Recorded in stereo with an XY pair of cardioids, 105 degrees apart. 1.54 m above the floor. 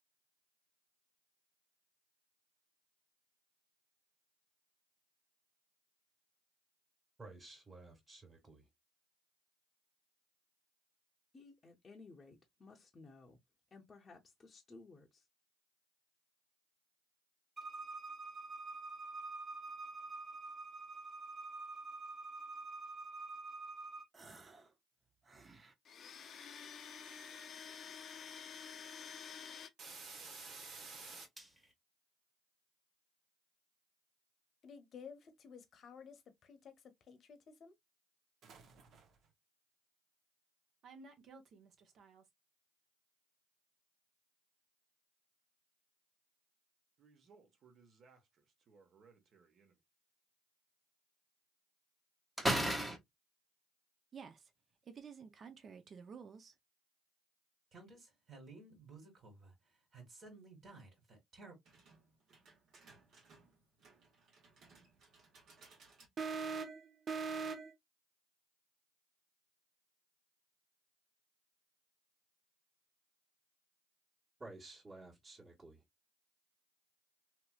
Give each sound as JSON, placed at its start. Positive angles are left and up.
{"t": 7.2, "sound": "a man speaking", "azimuth_deg": -25, "distance_m": 1.5}
{"t": 11.3, "sound": "a woman speaking", "azimuth_deg": 30, "distance_m": 0.7}
{"t": 17.6, "sound": "a violin", "azimuth_deg": -25, "distance_m": 1.0}
{"t": 24.1, "sound": "a gasp", "azimuth_deg": -30, "distance_m": 0.6}
{"t": 25.9, "sound": "a blender", "azimuth_deg": 55, "distance_m": 0.5}
{"t": 29.8, "sound": "a hiss", "azimuth_deg": -60, "distance_m": 1.5}
{"t": 31.4, "sound": "frying", "azimuth_deg": -5, "distance_m": 1.2}
{"t": 34.6, "sound": "a woman speaking", "azimuth_deg": 55, "distance_m": 0.8}
{"t": 38.4, "sound": "an explosion", "azimuth_deg": -65, "distance_m": 0.8}
{"t": 40.8, "sound": "a woman speaking", "azimuth_deg": -65, "distance_m": 1.0}
{"t": 47.0, "sound": "a man speaking", "azimuth_deg": -55, "distance_m": 1.2}
{"t": 52.4, "sound": "a door slam", "azimuth_deg": -10, "distance_m": 0.9}
{"t": 54.1, "sound": "a woman speaking", "azimuth_deg": -45, "distance_m": 0.6}
{"t": 57.7, "sound": "a man speaking", "azimuth_deg": -50, "distance_m": 1.5}
{"t": 61.6, "sound": "a rattle", "azimuth_deg": -65, "distance_m": 1.4}
{"t": 66.2, "sound": "an alarm", "azimuth_deg": -40, "distance_m": 0.7}
{"t": 74.4, "sound": "a man speaking", "azimuth_deg": -25, "distance_m": 1.4}